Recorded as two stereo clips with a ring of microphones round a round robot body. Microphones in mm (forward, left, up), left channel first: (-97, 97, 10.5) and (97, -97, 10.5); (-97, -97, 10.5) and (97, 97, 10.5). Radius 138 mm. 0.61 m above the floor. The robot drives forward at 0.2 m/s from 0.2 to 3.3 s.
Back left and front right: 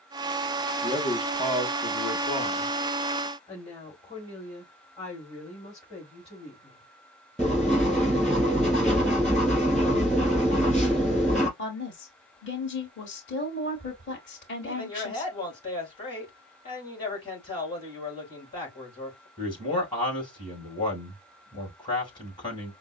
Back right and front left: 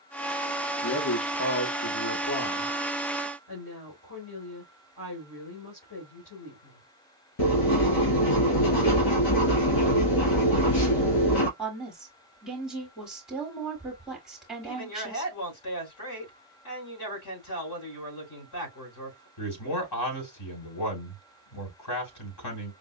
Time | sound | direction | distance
0.8 | a man speaking | 160° right | 1.0 m
3.5 | a woman speaking | 155° right | 3 m
7.4 | writing | 135° right | 3 m
11.6 | a woman speaking | 135° left | 1.4 m
14.6 | a man speaking | 150° right | 3.5 m
19.4 | a man speaking | 150° right | 3 m